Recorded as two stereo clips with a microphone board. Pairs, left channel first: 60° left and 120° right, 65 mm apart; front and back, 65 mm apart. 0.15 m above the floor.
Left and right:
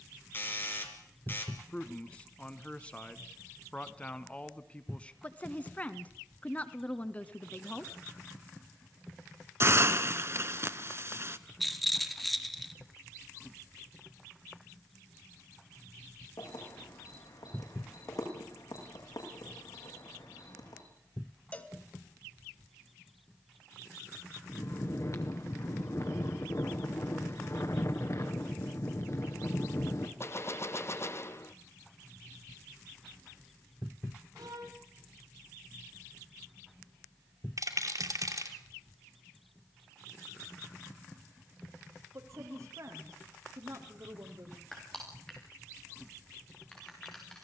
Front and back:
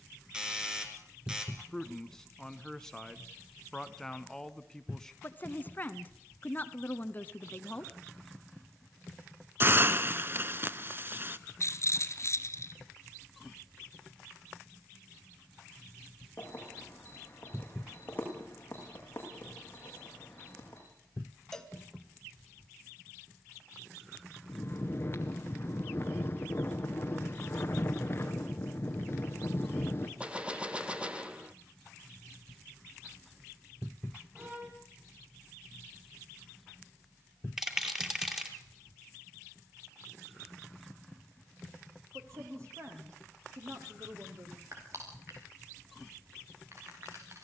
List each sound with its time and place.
0.3 s a doorbell: 105° left, 3 m
1.7 s a man speaking: 60° left, 1.0 m
5.2 s a woman speaking: 20° left, 1.1 m
9.6 s a hiss: 145° right, 0.9 m
11.6 s a rattle: 30° right, 1.6 m
16.4 s keys jangling: 60° left, 8 m
21.5 s a cowbell: 65° left, 1.2 m
24.5 s snoring: 40° left, 1.9 m
30.2 s a gunshot: 110° left, 0.8 m
34.4 s a violin: 120° right, 5 m
37.6 s a rattle: 100° right, 3 m
42.1 s a woman speaking: 150° right, 4 m
44.7 s crushing: 140° left, 6.5 m